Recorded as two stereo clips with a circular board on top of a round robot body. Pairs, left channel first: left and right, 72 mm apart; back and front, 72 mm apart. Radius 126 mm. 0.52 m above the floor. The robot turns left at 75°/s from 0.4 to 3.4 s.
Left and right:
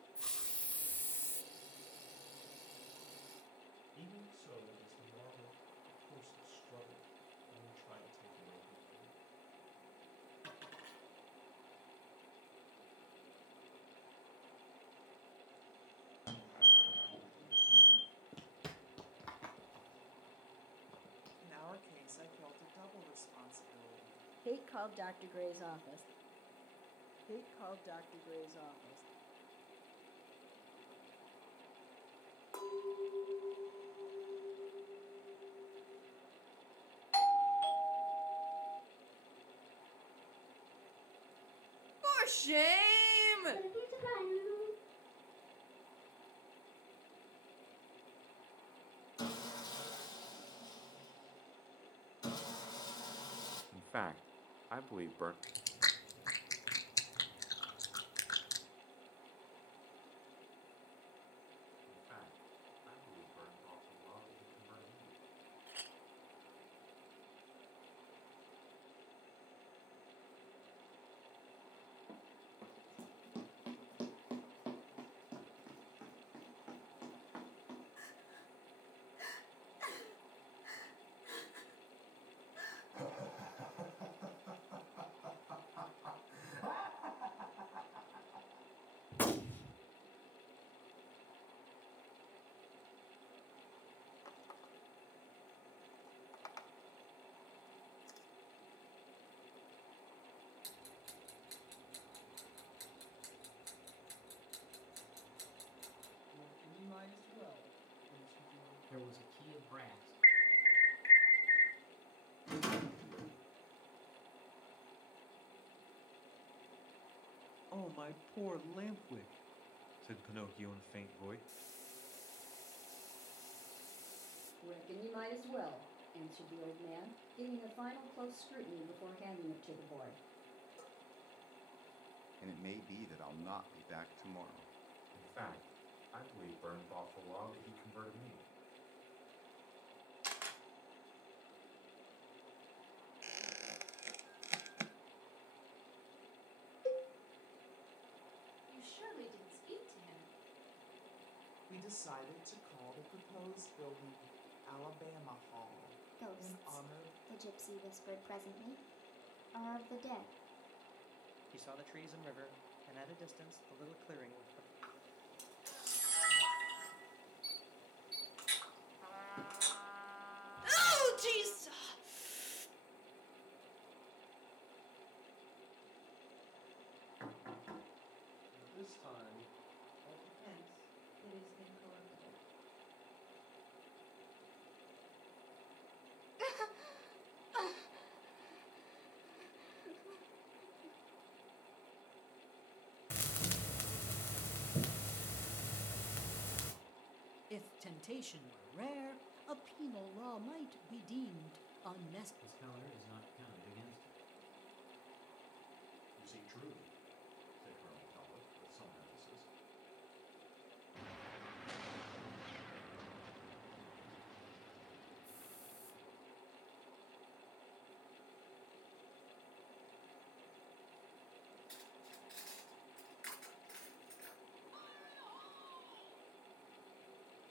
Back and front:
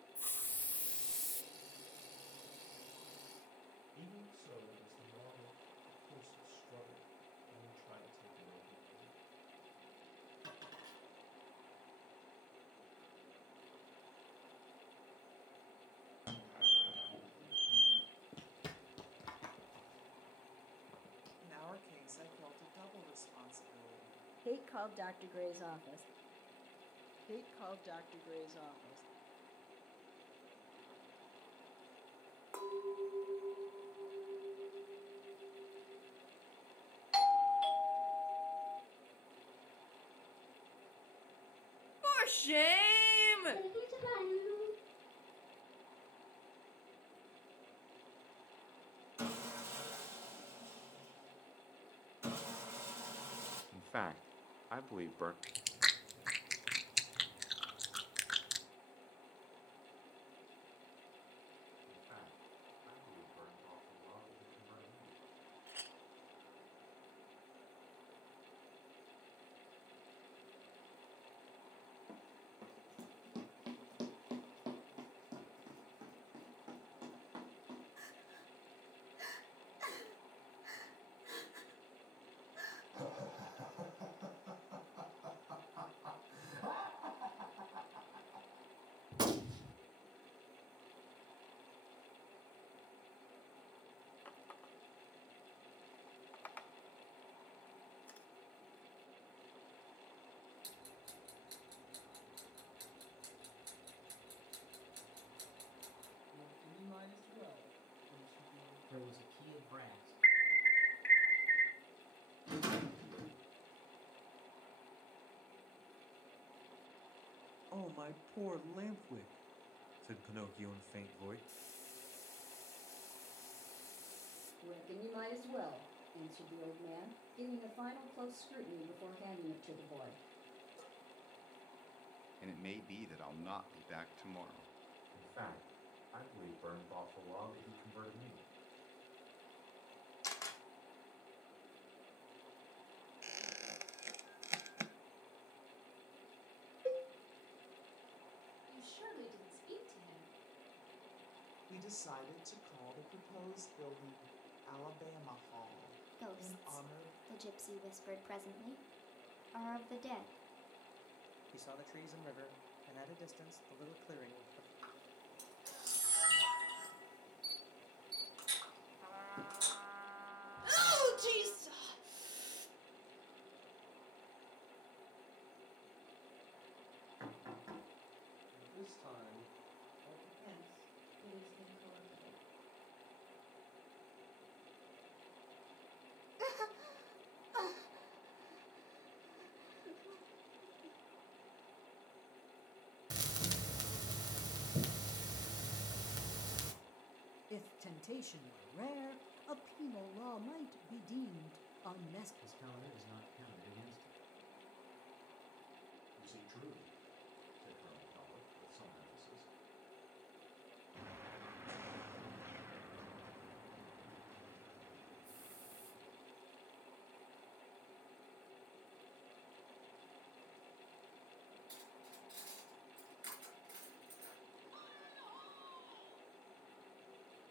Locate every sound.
0.1 s a hiss: 160° left, 0.7 m; by 1.4 s 85° left, 0.7 m
4.0 s a man speaking: 5° left, 5 m
10.4 s a dropped coin: 25° right, 5 m
16.3 s a fire alarm: 50° left, 2.5 m
18.3 s footsteps: 175° right, 0.6 m; by 21.3 s 160° left, 2 m
21.4 s a woman speaking: 40° right, 1.5 m
24.4 s a woman speaking: 45° right, 1.0 m
27.3 s a woman speaking: 110° left, 0.7 m
32.5 s a clink: 55° left, 1.8 m
37.1 s a doorbell: 70° left, 1.5 m
42.0 s a shout: 125° right, 1.0 m
43.4 s singing: 150° left, 1.8 m
49.2 s sawing: 55° left, 1.3 m
53.7 s a man speaking: 55° right, 0.7 m
55.4 s chewing: 90° left, 0.8 m
61.9 s a man speaking: 5° right, 5.5 m
65.7 s a clink: 40° right, 0.6 m
72.1 s running footsteps: 40° right, 0.8 m; by 77.9 s 15° right, 3.5 m
78.0 s crying: 35° left, 2 m
82.9 s laughter: 30° right, 4.5 m
89.1 s a gunshot: 25° left, 0.8 m
94.2 s a running tap: 115° left, 0.9 m
100.6 s ticking: 5° right, 3.5 m
106.3 s a woman speaking: 5° left, 3.5 m
108.9 s a man speaking: 5° left, 5 m
110.2 s an alarm: 125° left, 2 m
112.5 s a rattle: straight ahead, 3 m
117.7 s a man speaking: 25° left, 1.0 m
121.5 s frying: 135° left, 3 m
124.6 s a woman speaking: 20° right, 1.8 m
130.8 s a bell: 20° right, 4.5 m
132.4 s a man speaking: 80° right, 0.8 m
135.1 s a man speaking: 5° right, 4 m
140.2 s a camera shutter: 150° right, 1.6 m
143.2 s a squeak: 45° right, 0.5 m
146.8 s a cowbell: 65° left, 2.0 m
148.7 s a woman speaking: 15° right, 5.5 m
151.7 s a woman speaking: 150° left, 2 m
156.2 s a woman speaking: 90° left, 1.9 m
161.5 s a man speaking: 165° right, 1.1 m
164.8 s a camera shutter: 5° right, 4.5 m
169.0 s a trumpet: 10° right, 1.3 m
170.6 s a shout: straight ahead, 1.8 m
177.2 s knocking: 35° right, 3.5 m
178.5 s a man speaking: 5° left, 4.5 m
180.4 s a woman speaking: 15° right, 3 m
186.4 s a gasp: 10° right, 1.0 m
193.1 s a thud: 30° left, 1.3 m
197.5 s a man speaking: 175° right, 0.9 m
202.4 s a man speaking: 25° left, 3 m
206.2 s a man speaking: straight ahead, 5 m
210.9 s an explosion: 5° left, 0.9 m
215.2 s a hiss: 5° left, 4 m
221.7 s cutlery clinking: 10° left, 5 m
224.7 s a man speaking: 40° right, 1.9 m